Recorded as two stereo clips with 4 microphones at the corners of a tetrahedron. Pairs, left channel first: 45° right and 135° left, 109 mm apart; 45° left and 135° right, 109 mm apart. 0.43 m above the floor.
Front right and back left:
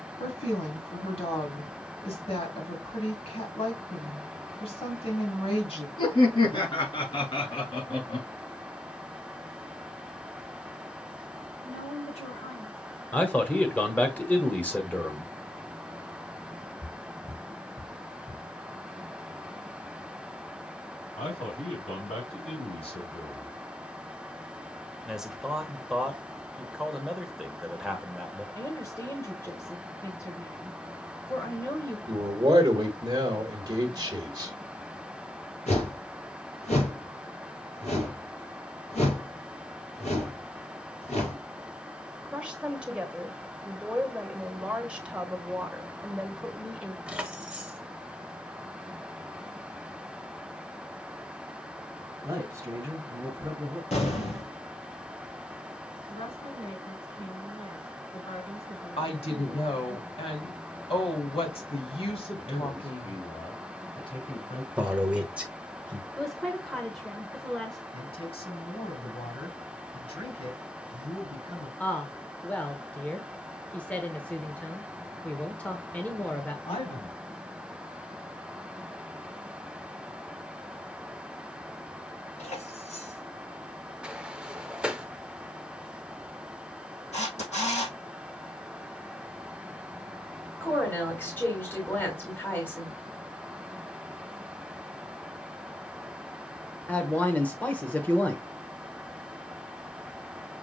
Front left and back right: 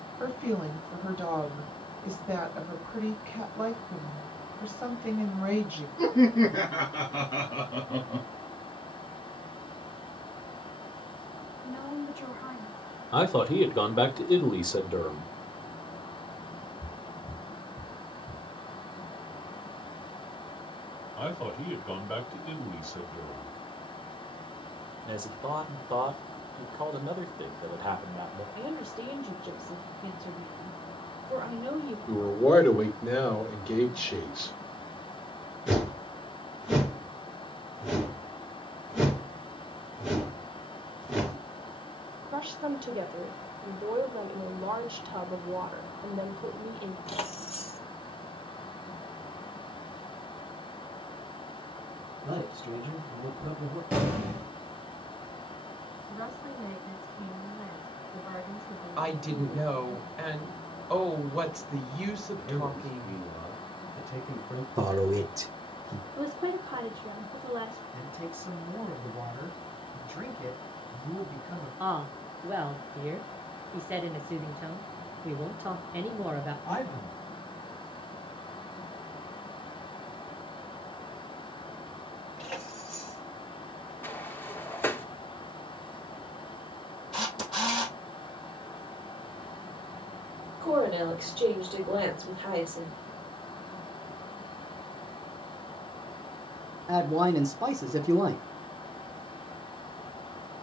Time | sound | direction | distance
0.2 | a woman speaking | 65° right | 2.5 m
6.0 | laughter | 5° right | 4.5 m
11.6 | a woman speaking | 20° right | 4 m
13.1 | a man speaking | 25° left | 1.2 m
16.8 | footsteps | 25° left | 1.3 m
21.2 | a man speaking | 35° right | 3.5 m
25.1 | a man speaking | 140° right | 1.1 m
28.6 | a woman speaking | 100° right | 1.2 m
32.1 | a man speaking | 120° left | 1.2 m
35.7 | a whoosh | 45° right | 4 m
42.2 | a woman speaking | 150° right | 1.2 m
47.1 | keys jangling | 55° left | 0.9 m
52.2 | a man speaking | 155° right | 1.7 m
53.9 | an explosion | 55° right | 2.5 m
56.1 | a woman speaking | 15° right | 4 m
59.0 | a woman speaking | 50° right | 2 m
62.4 | a man speaking | 15° right | 2.5 m
64.8 | a man speaking | 160° right | 1.0 m
66.2 | a woman speaking | 130° right | 0.9 m
67.9 | a man speaking | 65° right | 3 m
71.8 | a woman speaking | 100° right | 0.8 m
76.7 | a man speaking | 20° right | 3.5 m
82.4 | keys jangling | 40° right | 5 m
84.0 | a sliding door | 75° left | 0.6 m
87.1 | a camera shutter | 45° right | 3.5 m
90.6 | a woman speaking | 115° right | 2.5 m
96.9 | a man speaking | 110° right | 1.1 m